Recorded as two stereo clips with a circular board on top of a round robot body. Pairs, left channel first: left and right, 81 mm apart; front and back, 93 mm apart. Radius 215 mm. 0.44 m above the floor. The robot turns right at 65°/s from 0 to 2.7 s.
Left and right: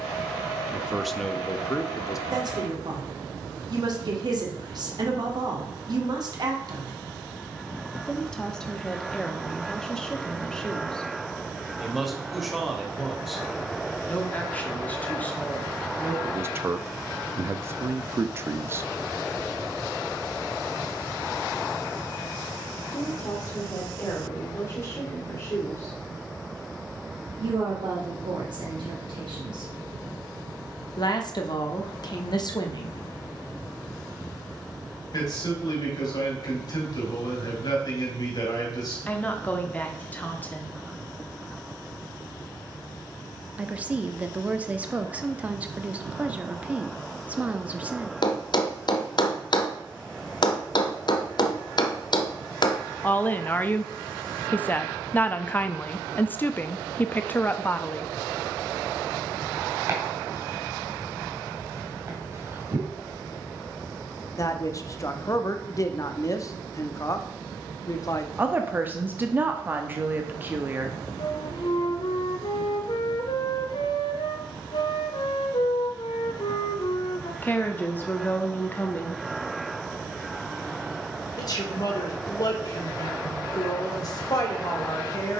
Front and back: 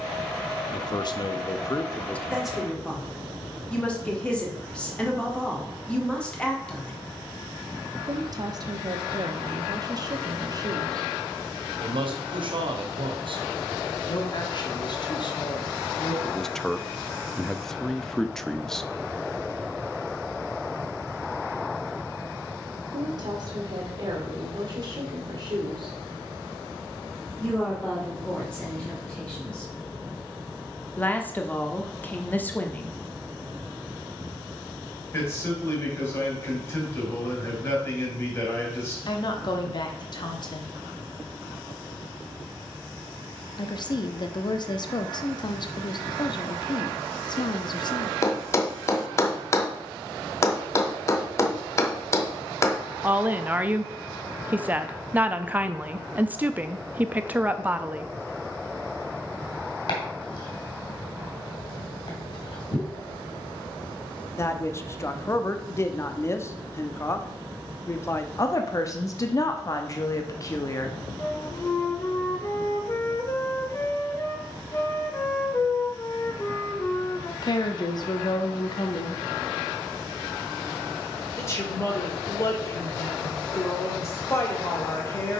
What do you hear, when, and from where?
0.7 s a man speaking: 25° right, 1.0 m; by 2.2 s 70° left, 1.0 m
2.3 s a woman speaking: 105° right, 2 m; by 6.9 s 75° right, 2 m
8.1 s a woman speaking: 170° left, 1.3 m
11.8 s a man speaking: straight behind, 1.8 m
14.1 s a man speaking: 20° left, 1.8 m
16.2 s a man speaking: 80° right, 0.7 m
22.9 s a woman speaking: 135° left, 2 m
27.4 s a woman speaking: 80° right, 2 m
31.0 s a woman speaking: 70° left, 1.3 m
35.1 s a man speaking: 65° left, 3.5 m
39.1 s a woman speaking: 25° left, 1.5 m
43.6 s a woman speaking: 20° right, 1.0 m
48.2 s a thud: 60° left, 0.8 m
53.0 s a woman speaking: 130° left, 0.8 m
59.9 s chopping: 35° right, 2.5 m
64.4 s a man speaking: 55° left, 1.0 m
68.4 s a woman speaking: 35° right, 1.2 m
71.2 s a flute: 65° left, 0.6 m
77.4 s a woman speaking: 30° left, 1.0 m
81.4 s a woman speaking: 60° left, 2.5 m